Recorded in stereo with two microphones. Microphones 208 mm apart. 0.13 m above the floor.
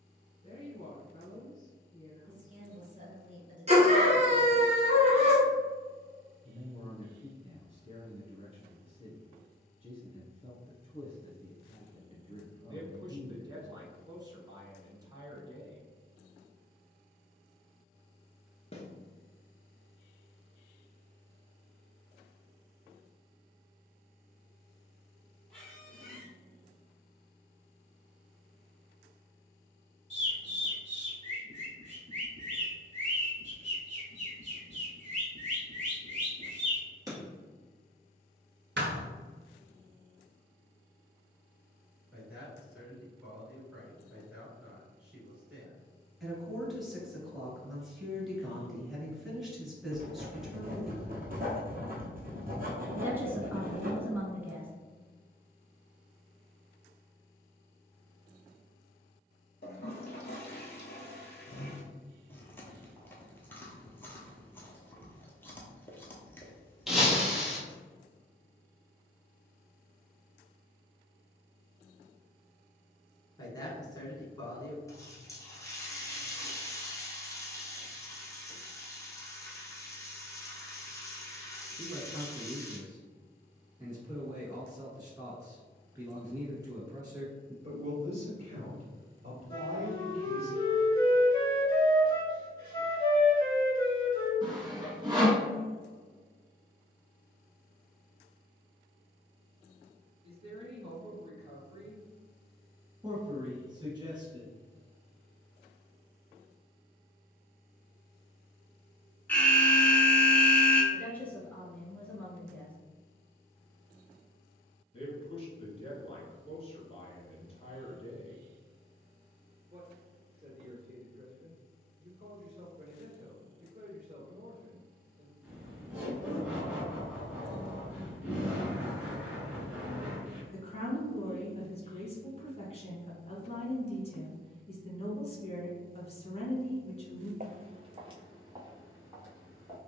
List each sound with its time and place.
0.4 s a woman speaking: 20° left (ahead or behind), 2.0 m
2.3 s a woman speaking: 40° right (ahead or behind), 1.7 m
3.7 s a scream: 35° right (ahead or behind), 1.6 m
6.5 s a man speaking: 25° left (ahead or behind), 1.9 m
12.7 s a man speaking: 20° right (ahead or behind), 1.1 m
18.7 s a snare drum: 30° left (ahead or behind), 0.8 m
25.5 s a squeak: 5° left (ahead or behind), 1.5 m
30.1 s a bird: 35° right (ahead or behind), 1.6 m
37.1 s breaking glass: 15° right (ahead or behind), 1.9 m
38.8 s a thud: 60° right (ahead or behind), 0.8 m
42.1 s a man speaking: 5° right (ahead or behind), 1.7 m
46.2 s a woman speaking: centre (ahead or behind), 1.6 m
49.9 s writing: 45° right (ahead or behind), 1.3 m
53.0 s a woman speaking: 10° right (ahead or behind), 1.1 m
59.6 s a toilet flushing: 55° left (ahead or behind), 1.0 m
62.3 s chewing: 10° left (ahead or behind), 1.0 m
66.9 s breaking glass: centre (ahead or behind), 1.4 m
73.4 s a man speaking: 20° left (ahead or behind), 1.2 m
74.9 s a running tap: 15° left (ahead or behind), 1.1 m
81.8 s a man speaking: 15° right (ahead or behind), 1.2 m
87.6 s a man speaking: 30° right (ahead or behind), 1.9 m
89.5 s a flute: 20° left (ahead or behind), 1.2 m
94.4 s sawing: 20° right (ahead or behind), 1.1 m
100.2 s a woman speaking: 25° right (ahead or behind), 1.9 m
103.0 s a man speaking: 20° right (ahead or behind), 1.3 m
109.3 s an alarm: 5° left (ahead or behind), 1.2 m
110.9 s a woman speaking: 5° left (ahead or behind), 1.7 m
114.9 s a man speaking: 30° left (ahead or behind), 1.4 m
119.7 s a man speaking: 30° right (ahead or behind), 1.6 m
125.4 s laughter: 5° right (ahead or behind), 1.8 m
130.5 s a woman speaking: 30° left (ahead or behind), 1.2 m
137.4 s footsteps: 40° right (ahead or behind), 0.5 m; by 139.8 s 15° right (ahead or behind), 2.0 m